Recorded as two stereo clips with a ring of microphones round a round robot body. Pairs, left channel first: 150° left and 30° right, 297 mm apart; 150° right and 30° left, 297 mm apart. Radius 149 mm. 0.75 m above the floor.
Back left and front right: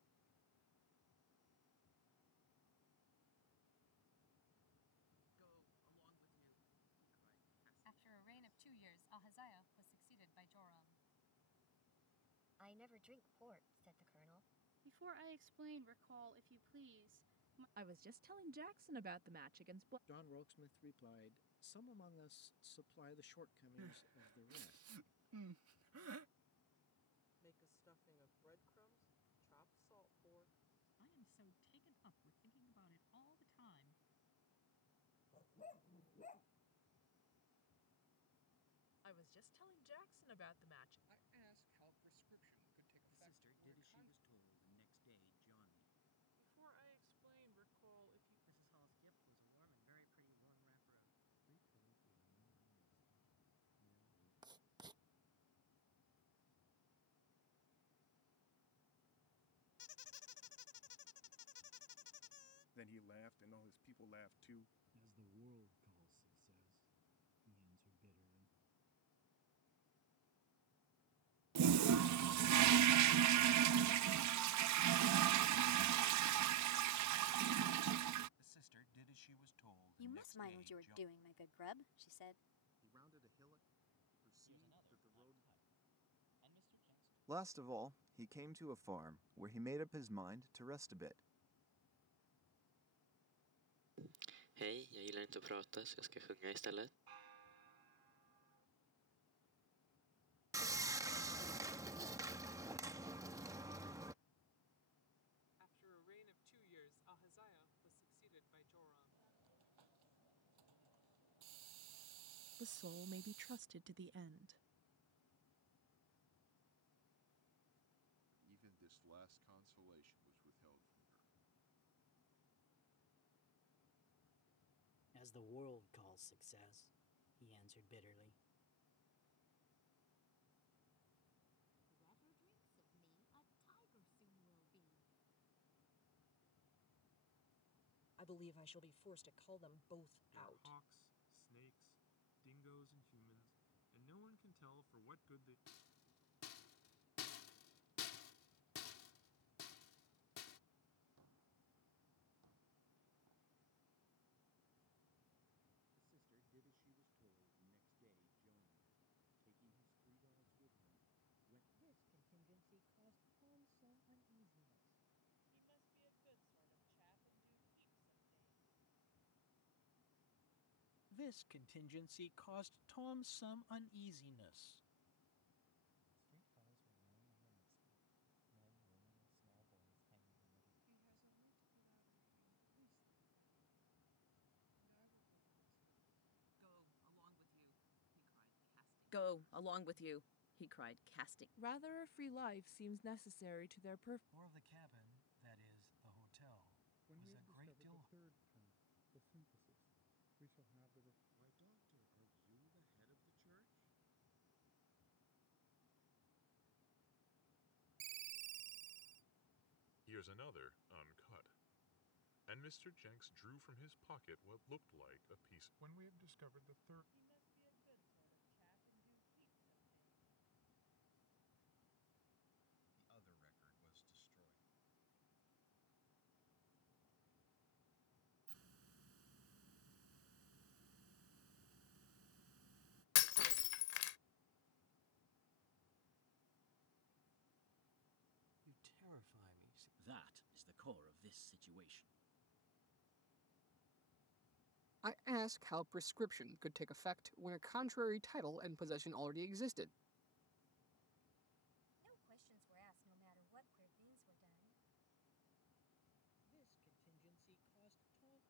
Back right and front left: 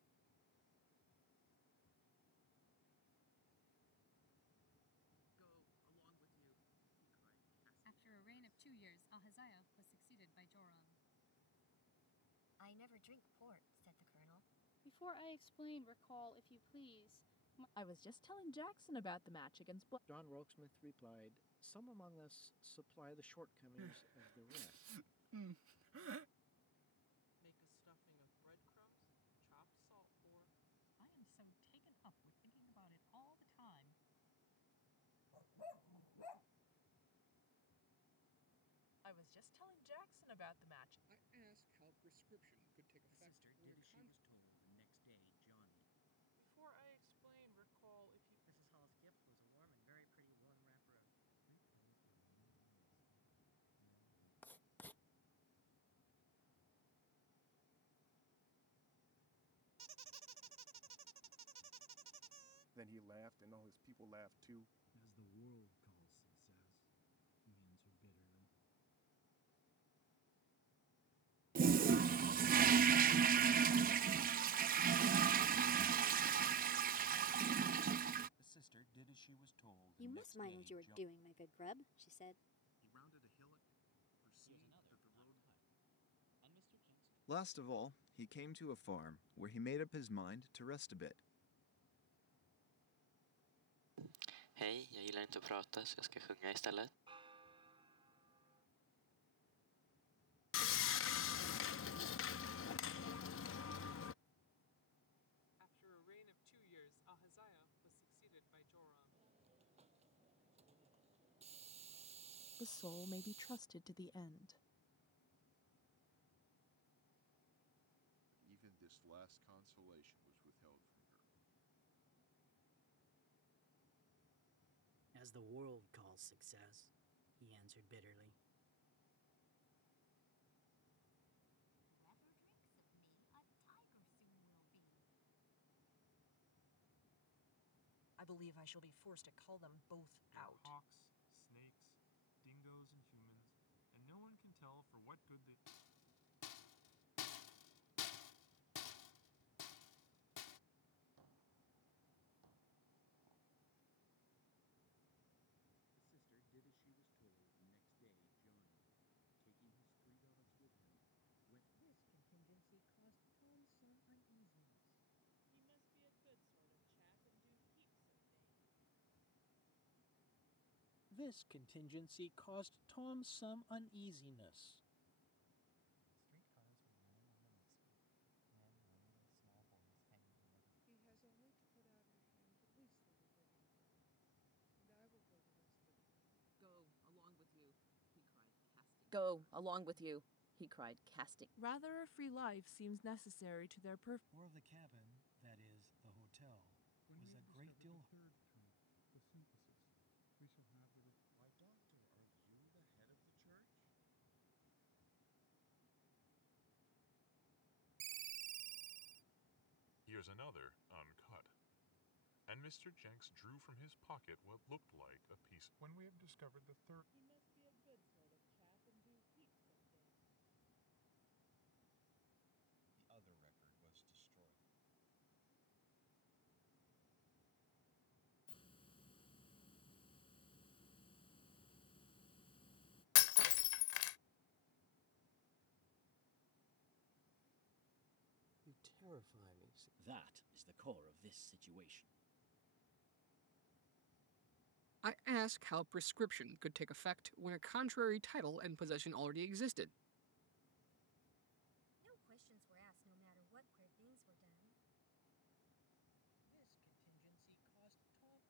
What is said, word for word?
Go along with you, he cried. After a reign of two years, Ahaziah was succeeded by Joram. I never drink port, said the colonel. Before I explain, recall, if you please. I was just telling Jackson about the match against Blood. John Rokesmith replied, some among us supply the shortcomings of the rest. Make a stuffing of breadcrumbs, chopped salt pork. I am so taken up with thinking about it all the time. I was just telling Jackson about the match. I asked how prescription could take effect. The sister did as she was told the next day, Johnny. Before I explain, recall if you... Missus Hall's gift was a warm and very pretty woolen wrapper of... Then he laughed, and all his people laughed too. As the world calls success, he answered bitterly. The sister did as she was told. You must mind what you were doing, my good grub, she said. He rounded a hillock, perceived that the road... And Mister Jenks... Last of all, he came to a farm, where he made up his mind to rest a bit. Hej, jag gillar inte att prata så jag ska sjunga istället. After a reign of two years, Ahaziah was succeeded by Joram. The soul may be trusted to the end. Even this last consolation was withheld from her. As the world calls success, he answered bitterly. Whoever drinks of me, a tiger soon will be. I believe I shall be forced to cull them both there out. Are hawks, snakes, dingoes, and humans, and no one can tell for what good they... did as she was told the next day, Johnny, taking his three dogs with him, went... This contingency caused Tom some uneasiness. He must be a good sort of chap and do heaps of things. This contingency caused Tom some uneasiness. Streetcars were running in the misty. Men, women, and small boys hanging on his... He has only to put out her hand at least a little bit, and I will go the rest of it. Go along with you, he cried, casting. Go along with you, he cried, casting. Rather a free life seems necessary to their perf- Or the cabin, that is, the hotel, when was a great deal... The third term, the synthesis. We shall have the... Why, Doctor, are you the head of the church? Here's another, uncut. And Mister Jenks drew from his pocket what looked like a piece. When we have discovered the third... He must be a good sort of chap and do heaps of things. The other record was destroyed. You terrify me. That is the core of this situation. I ask how prescription could take effect when a contrary title and possession already existed. No questions were asked no matter what queer things were done. This contingency caused Tom...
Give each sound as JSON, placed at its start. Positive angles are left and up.
{"t": 5.4, "sound": "a woman speaking", "azimuth_deg": 170}
{"t": 7.8, "sound": "a woman speaking", "azimuth_deg": 155}
{"t": 12.6, "sound": "a woman speaking", "azimuth_deg": -115}
{"t": 14.8, "sound": "a woman speaking", "azimuth_deg": -80}
{"t": 17.8, "sound": "a woman speaking", "azimuth_deg": -80}
{"t": 20.1, "sound": "a man speaking", "azimuth_deg": 125}
{"t": 23.8, "sound": "crying", "azimuth_deg": -5}
{"t": 27.4, "sound": "a woman speaking", "azimuth_deg": -130}
{"t": 31.0, "sound": "a woman speaking", "azimuth_deg": -155}
{"t": 35.3, "sound": "a dog barking", "azimuth_deg": -145}
{"t": 39.0, "sound": "a woman speaking", "azimuth_deg": -165}
{"t": 41.1, "sound": "a man speaking", "azimuth_deg": -35}
{"t": 43.1, "sound": "a man speaking", "azimuth_deg": -175}
{"t": 46.4, "sound": "a woman speaking", "azimuth_deg": 10}
{"t": 48.5, "sound": "a man speaking", "azimuth_deg": 5}
{"t": 51.3, "sound": "a man speaking", "azimuth_deg": -150}
{"t": 54.4, "sound": "writing", "azimuth_deg": -80}
{"t": 59.8, "sound": "a squeak", "azimuth_deg": 100}
{"t": 62.8, "sound": "a man speaking", "azimuth_deg": 105}
{"t": 64.9, "sound": "a man speaking", "azimuth_deg": -95}
{"t": 71.5, "sound": "a toilet flushing", "azimuth_deg": -25}
{"t": 78.4, "sound": "a man speaking", "azimuth_deg": 135}
{"t": 80.0, "sound": "a woman speaking", "azimuth_deg": 145}
{"t": 82.8, "sound": "a man speaking", "azimuth_deg": -110}
{"t": 84.5, "sound": "a man speaking", "azimuth_deg": -10}
{"t": 87.3, "sound": "a man speaking", "azimuth_deg": -105}
{"t": 94.0, "sound": "singing", "azimuth_deg": 25}
{"t": 97.1, "sound": "a bell", "azimuth_deg": -45}
{"t": 100.5, "sound": "sawing", "azimuth_deg": -110}
{"t": 105.6, "sound": "a woman speaking", "azimuth_deg": 180}
{"t": 109.1, "sound": "a hiss", "azimuth_deg": -40}
{"t": 112.6, "sound": "a woman speaking", "azimuth_deg": -75}
{"t": 118.3, "sound": "a man speaking", "azimuth_deg": 0}
{"t": 125.1, "sound": "a man speaking", "azimuth_deg": 80}
{"t": 131.9, "sound": "a woman speaking", "azimuth_deg": -135}
{"t": 138.2, "sound": "a woman speaking", "azimuth_deg": -140}
{"t": 140.3, "sound": "a man speaking", "azimuth_deg": -160}
{"t": 145.7, "sound": "a rattle", "azimuth_deg": -170}
{"t": 151.2, "sound": "a gunshot", "azimuth_deg": 5}
{"t": 156.0, "sound": "a man speaking", "azimuth_deg": -95}
{"t": 161.7, "sound": "a man speaking", "azimuth_deg": -100}
{"t": 165.5, "sound": "a woman speaking", "azimuth_deg": -25}
{"t": 171.1, "sound": "a man speaking", "azimuth_deg": 135}
{"t": 176.1, "sound": "a man speaking", "azimuth_deg": 40}
{"t": 180.9, "sound": "a woman speaking", "azimuth_deg": -60}
{"t": 186.6, "sound": "a woman speaking", "azimuth_deg": -45}
{"t": 189.1, "sound": "a woman speaking", "azimuth_deg": 105}
{"t": 191.6, "sound": "a woman speaking", "azimuth_deg": -165}
{"t": 194.3, "sound": "a man speaking", "azimuth_deg": -35}
{"t": 197.1, "sound": "a man speaking", "azimuth_deg": -115}
{"t": 201.3, "sound": "a man speaking", "azimuth_deg": 20}
{"t": 208.0, "sound": "a ringtone", "azimuth_deg": -10}
{"t": 210.1, "sound": "a man speaking", "azimuth_deg": -165}
{"t": 215.8, "sound": "a man speaking", "azimuth_deg": 5}
{"t": 217.1, "sound": "a woman speaking", "azimuth_deg": -45}
{"t": 223.0, "sound": "a man speaking", "azimuth_deg": 100}
{"t": 228.5, "sound": "a hiss", "azimuth_deg": -75}
{"t": 233.2, "sound": "breaking glass", "azimuth_deg": -170}
{"t": 238.7, "sound": "a man speaking", "azimuth_deg": -45}
{"t": 240.0, "sound": "a man speaking", "azimuth_deg": -25}
{"t": 245.0, "sound": "a man speaking", "azimuth_deg": 40}
{"t": 252.0, "sound": "a woman speaking", "azimuth_deg": -20}
{"t": 256.4, "sound": "a man speaking", "azimuth_deg": -140}